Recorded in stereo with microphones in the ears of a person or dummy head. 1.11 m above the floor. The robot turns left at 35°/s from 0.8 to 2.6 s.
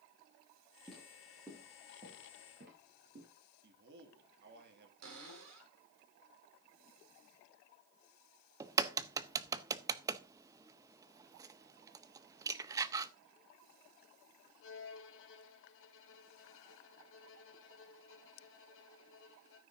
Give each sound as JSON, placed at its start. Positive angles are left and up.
{"t": 0.9, "sound": "footsteps", "side_deg": 5, "distance_m": 4.0}
{"t": 3.6, "sound": "a man speaking", "side_deg": -55, "distance_m": 2.5}
{"t": 5.0, "sound": "a cupboard door", "side_deg": -85, "distance_m": 3.5}
{"t": 8.6, "sound": "a crack", "side_deg": -20, "distance_m": 0.5}
{"t": 14.6, "sound": "a violin", "side_deg": 65, "distance_m": 1.5}